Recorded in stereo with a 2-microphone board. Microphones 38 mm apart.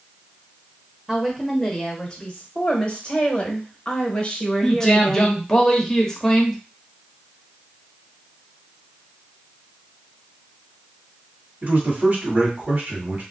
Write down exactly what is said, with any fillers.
I'll recommend Lydia were to be... Poor Miss Taylor. I wish she were here Damn again. Young bully, he exclaimed. It was the first direct question which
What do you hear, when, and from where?
1.1 s a woman speaking: 15° right (ahead or behind), 0.9 m; by 2.5 s 30° left (ahead or behind), 1.0 m
2.5 s a woman speaking: 30° left (ahead or behind), 1.0 m
4.6 s a man speaking: 20° left (ahead or behind), 0.8 m
11.6 s a man speaking: 50° right (ahead or behind), 1.5 m